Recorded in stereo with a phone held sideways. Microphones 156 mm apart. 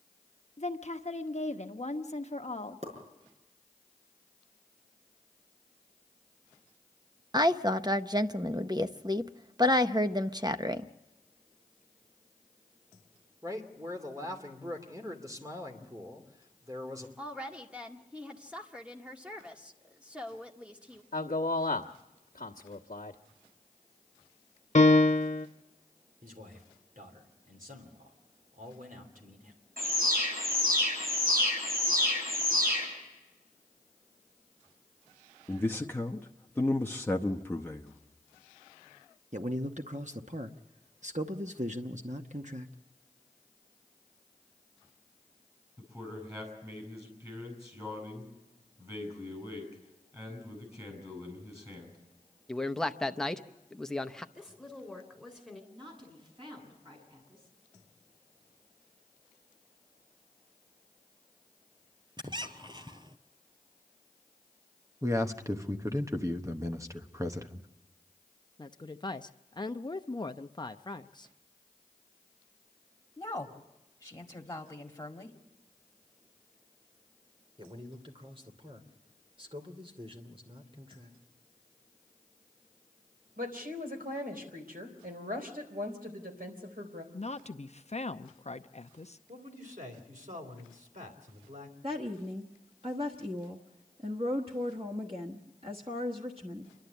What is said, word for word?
Then Catherine gave in once and for all. I thought our gentlemen would be asleep, but I heard them chattering. Right where the Laughing Brook entered the Smiling Pool, there was a... Already, then, he had suffered in her service, so at least he... I'll go all out, Consul replied. His wife, daughter, and son-in-law all went out to meet him. In this account, the number seven prevailed. Yet when he looked across the park, the scope of his vision was not contracted. The porter half made his appearance, yawning, vaguely awake, and with a candle in his hand. You were in black that night. It was the unhappy... This little work was finished not to be found, right, Athos? We asked if we could interview the minister, President. That's good advice, and worth more than five francs. No, she answered loudly and firmly. Yet when he looked across the park, the scope of his vision was not contracted. But she was a clannish creature, and rushed at once to the defense of her brother. Not to be found, cried Athos. What would you say if you saw one of the spats in the black... That evening, I left Ewell, and rode toward home again, as far as Richmond.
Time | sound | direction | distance
0.6 | a woman speaking | 50° left (ahead or behind) | 1.1 m
2.8 | a pop | 50° right (ahead or behind) | 5.5 m
7.3 | a woman speaking | 30° right (ahead or behind) | 0.7 m
13.4 | a man speaking | 25° right (ahead or behind) | 2.5 m
17.2 | a woman speaking | 10° right (ahead or behind) | 1.8 m
21.1 | a man speaking | 70° left (ahead or behind) | 1.3 m
24.8 | a piano | 55° left (ahead or behind) | 0.8 m
26.2 | a man speaking | 70° right (ahead or behind) | 3 m
29.8 | an alarm | 80° right | 8 m
35.5 | a man speaking | 15° left (ahead or behind) | 0.8 m
39.3 | a man speaking | 55° right (ahead or behind) | 0.9 m
45.8 | a man speaking | 20° right (ahead or behind) | 7.5 m
52.5 | a man speaking | 5° left (ahead or behind) | 0.7 m
54.4 | a woman speaking | 5° right (ahead or behind) | 3.5 m
55.7 | a woman speaking | 30° right (ahead or behind) | 7 m
62.2 | a squeak | 30° right (ahead or behind) | 1.0 m
65.0 | a man speaking | 20° right (ahead or behind) | 1.1 m
68.6 | a woman speaking | 30° left (ahead or behind) | 0.5 m
73.2 | a woman speaking | 20° left (ahead or behind) | 2.0 m
77.6 | a man speaking | 35° right (ahead or behind) | 2.5 m
83.4 | a woman speaking | 80° right | 4 m
87.1 | a woman speaking | 50° left (ahead or behind) | 0.7 m
89.3 | a man speaking | 60° right (ahead or behind) | 3 m
91.8 | a woman speaking | 40° right (ahead or behind) | 1.3 m